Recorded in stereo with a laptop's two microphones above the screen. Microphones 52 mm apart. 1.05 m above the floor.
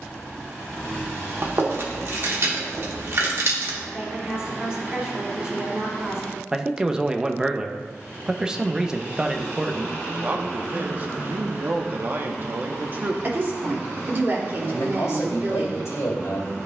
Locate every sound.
1.4 s chewing: 55° right (ahead or behind), 1.4 m
3.9 s a woman speaking: 25° right (ahead or behind), 2 m
6.5 s a man speaking: 15° right (ahead or behind), 0.7 m
10.2 s a man speaking: 35° right (ahead or behind), 0.9 m
13.2 s a woman speaking: 40° right (ahead or behind), 2.5 m
14.7 s a man speaking: 70° left (ahead or behind), 2.5 m